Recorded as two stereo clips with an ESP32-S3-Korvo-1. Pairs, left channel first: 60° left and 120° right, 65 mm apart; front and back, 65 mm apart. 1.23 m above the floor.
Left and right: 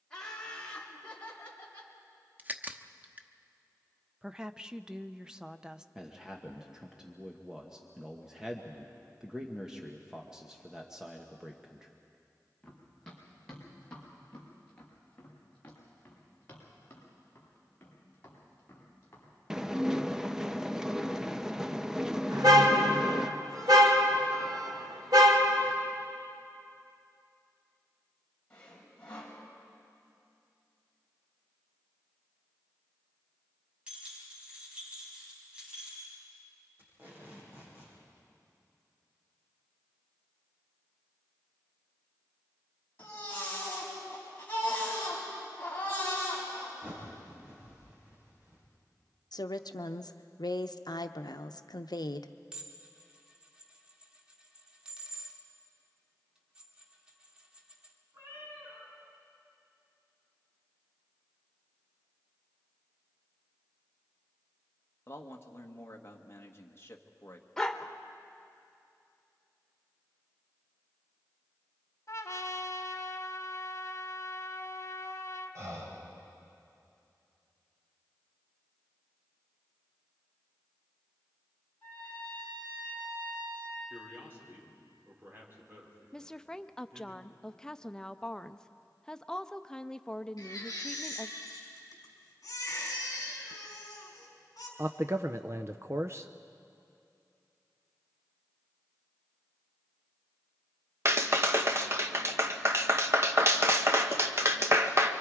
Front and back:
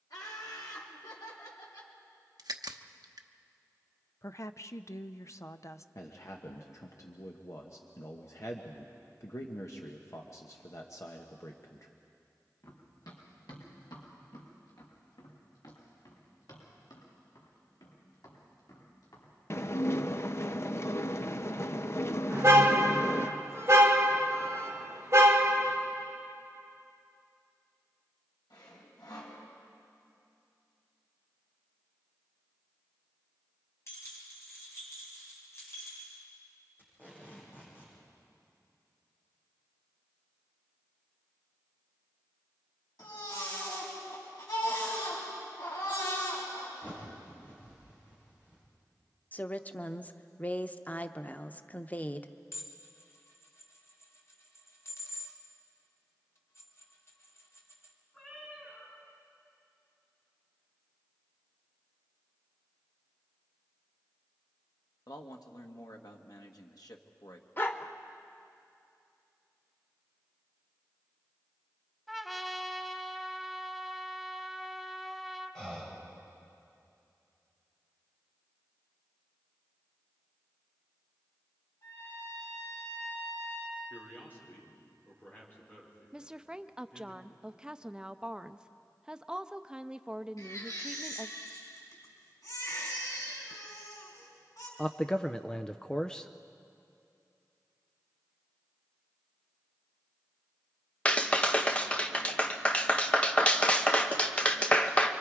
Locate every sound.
0.1 s laughter: 20° right, 3.5 m; by 1.9 s straight ahead, 6 m
2.4 s a crack: 175° left, 0.8 m
4.2 s a woman speaking: 40° right, 0.7 m
6.0 s a man speaking: 40° right, 1.4 m
12.6 s running footsteps: 20° right, 5.5 m; by 19.3 s 5° left, 9 m
19.5 s dishes clattering: 40° right, 0.6 m
22.3 s a car horn: 135° right, 2 m
28.5 s sawing: 10° right, 4.5 m
33.9 s keys jangling: 45° right, 7.5 m
36.8 s tape being pulled: 60° right, 9 m
43.0 s a baby crying: straight ahead, 6.5 m
46.8 s a bird: 60° right, 7.5 m
49.3 s a woman speaking: 65° left, 0.8 m
52.5 s dishes clattering: 40° right, 2.5 m
58.1 s a cat meowing: 75° right, 5.5 m
65.1 s a man speaking: 10° left, 1.6 m
67.6 s a dog barking: 15° right, 1.0 m
72.1 s a trumpet: 90° left, 1.1 m
75.5 s breathing: 80° right, 4 m
81.8 s a trumpet: 5° right, 6.5 m
83.9 s a man speaking: 60° right, 4.5 m
86.1 s a woman speaking: 125° left, 0.5 m
90.4 s a baby crying: 30° left, 4.5 m
94.8 s a man speaking: 75° right, 0.6 m
101.0 s a clap: 70° right, 1.1 m